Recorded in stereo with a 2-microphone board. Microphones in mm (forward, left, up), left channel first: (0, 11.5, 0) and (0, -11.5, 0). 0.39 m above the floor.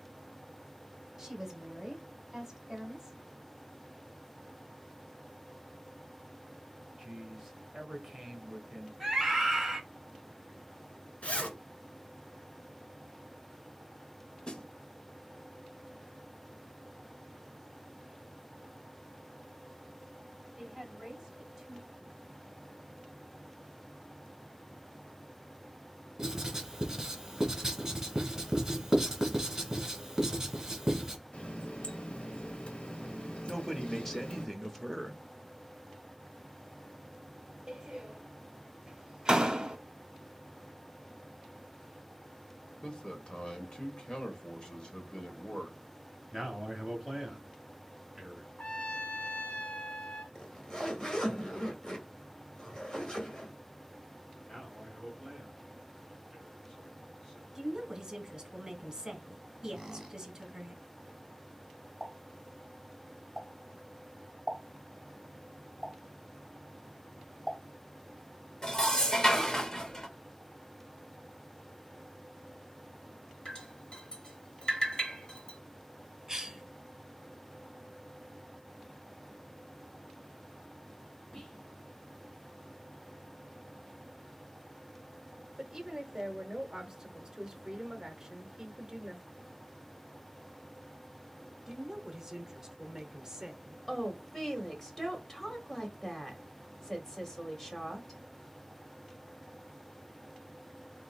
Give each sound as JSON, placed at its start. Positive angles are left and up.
{"t": 1.2, "sound": "a woman speaking", "side_deg": -5, "distance_m": 1.8}
{"t": 7.0, "sound": "a man speaking", "side_deg": -10, "distance_m": 1.7}
{"t": 9.0, "sound": "a scream", "side_deg": 0, "distance_m": 1.0}
{"t": 11.2, "sound": "a zipper", "side_deg": 85, "distance_m": 1.7}
{"t": 14.5, "sound": "a snare drum", "side_deg": 45, "distance_m": 0.8}
{"t": 20.6, "sound": "a woman speaking", "side_deg": 0, "distance_m": 1.5}
{"t": 26.2, "sound": "writing", "side_deg": -20, "distance_m": 1.4}
{"t": 31.3, "sound": "a running tap", "side_deg": 60, "distance_m": 1.0}
{"t": 33.5, "sound": "a man speaking", "side_deg": 20, "distance_m": 0.8}
{"t": 37.7, "sound": "a door slam", "side_deg": -30, "distance_m": 0.9}
{"t": 42.8, "sound": "a man speaking", "side_deg": 50, "distance_m": 1.2}
{"t": 46.3, "sound": "a man speaking", "side_deg": 15, "distance_m": 1.3}
{"t": 48.6, "sound": "a trumpet", "side_deg": 70, "distance_m": 0.9}
{"t": 50.4, "sound": "a zipper", "side_deg": 40, "distance_m": 1.6}
{"t": 54.5, "sound": "a man speaking", "side_deg": 20, "distance_m": 1.5}
{"t": 57.5, "sound": "a woman speaking", "side_deg": -20, "distance_m": 1.6}
{"t": 59.7, "sound": "a squeak", "side_deg": -15, "distance_m": 1.1}
{"t": 62.0, "sound": "a pop", "side_deg": -5, "distance_m": 1.4}
{"t": 68.6, "sound": "dishes clattering", "side_deg": 35, "distance_m": 0.7}
{"t": 73.5, "sound": "dripping", "side_deg": 40, "distance_m": 2.0}
{"t": 76.3, "sound": "a cough", "side_deg": -20, "distance_m": 1.8}
{"t": 81.3, "sound": "whispering", "side_deg": 20, "distance_m": 1.4}
{"t": 85.6, "sound": "a woman speaking", "side_deg": -20, "distance_m": 0.8}
{"t": 91.7, "sound": "a woman speaking", "side_deg": -15, "distance_m": 0.8}
{"t": 93.9, "sound": "a woman speaking", "side_deg": 20, "distance_m": 1.5}